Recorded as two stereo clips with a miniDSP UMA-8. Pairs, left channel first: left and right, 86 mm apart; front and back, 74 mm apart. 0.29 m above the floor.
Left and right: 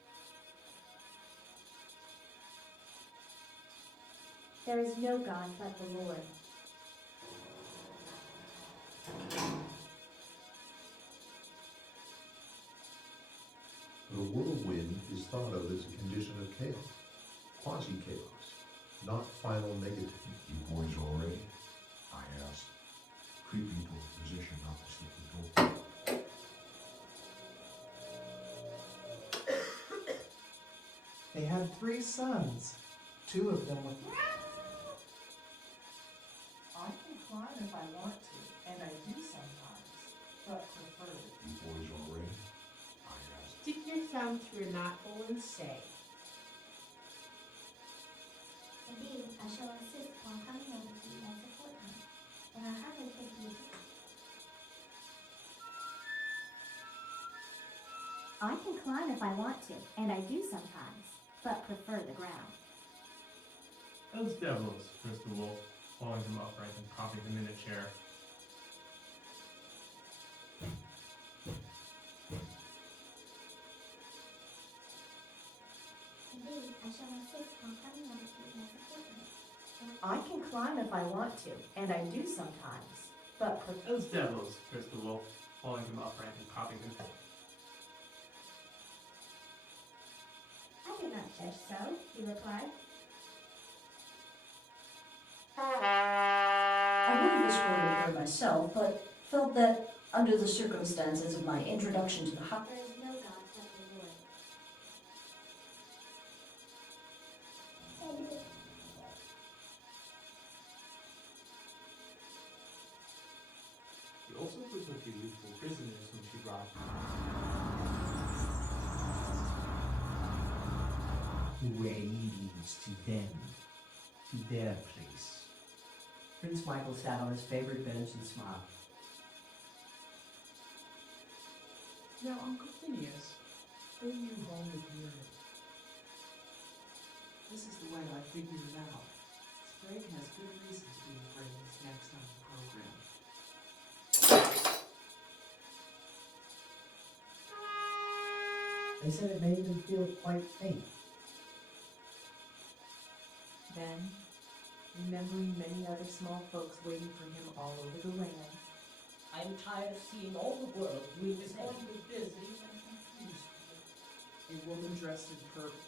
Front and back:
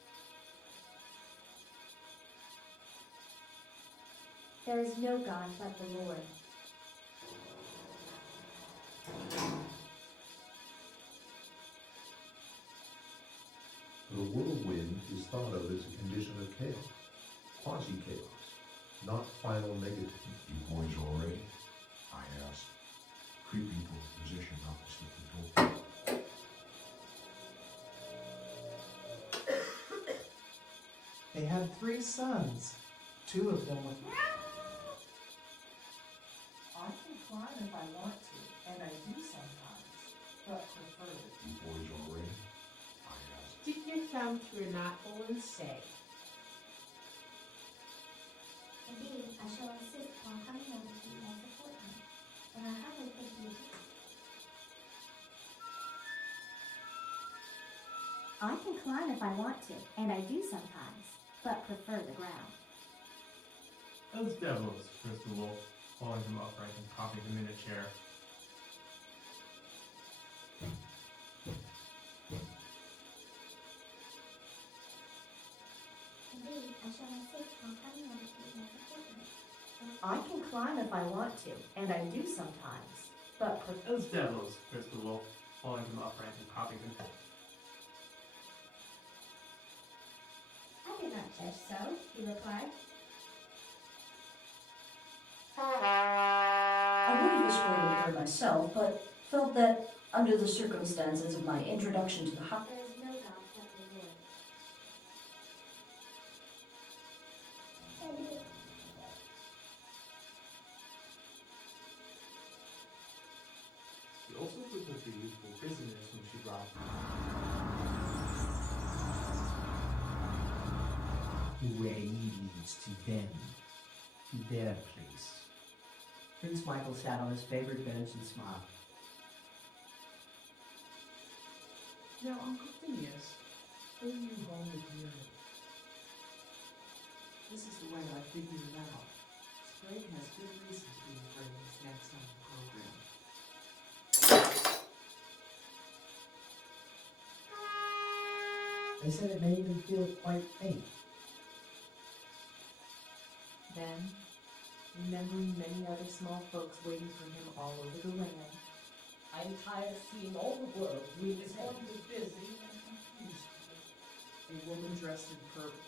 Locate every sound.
4.7 s a woman speaking: 35° right, 1.2 m
7.2 s a sliding door: straight ahead, 0.7 m
14.1 s a man speaking: 155° left, 0.9 m
20.5 s a man speaking: 70° left, 2.0 m
25.6 s a pop: straight ahead, 0.8 m
29.5 s a cough: 160° left, 0.9 m
31.3 s a woman speaking: 110° left, 1.1 m
34.0 s a cat meowing: 75° right, 0.9 m
36.7 s a woman speaking: 20° left, 2 m
41.4 s a man speaking: 35° right, 1.0 m
43.6 s a woman speaking: 165° left, 0.9 m
48.9 s a woman speaking: 125° right, 1.3 m
53.7 s chopping: 15° right, 2.0 m
55.6 s a flute: 30° right, 1.6 m
58.4 s a woman speaking: 25° left, 1.5 m
64.1 s a man speaking: 5° left, 1.6 m
70.6 s a thud: 5° right, 1.6 m
76.3 s a woman speaking: 60° right, 1.3 m
80.0 s a woman speaking: 145° left, 1.0 m
83.8 s a man speaking: 20° right, 1.8 m
87.0 s tapping: 85° right, 0.7 m
90.8 s a woman speaking: 40° right, 2.0 m
95.6 s a trumpet: 10° left, 0.5 m
97.1 s a woman speaking: 130° left, 1.1 m
102.7 s a woman speaking: 40° left, 1.9 m
107.8 s a child speaking: 105° left, 0.9 m
114.3 s a man speaking: 20° left, 1.8 m
116.8 s a bird: 145° left, 1.5 m
121.6 s a man speaking: 155° right, 1.0 m
126.4 s a man speaking: 30° right, 2.0 m
132.2 s a woman speaking: 170° right, 0.9 m
137.5 s a woman speaking: 45° left, 1.8 m
144.1 s breaking glass: 95° right, 0.8 m
147.5 s a trumpet: 125° right, 1.8 m
149.0 s a man speaking: 70° left, 1.5 m
153.7 s a woman speaking: 15° right, 1.1 m
159.3 s a man speaking: straight ahead, 1.2 m
161.4 s a man speaking: 55° left, 1.6 m
164.5 s a woman speaking: straight ahead, 1.3 m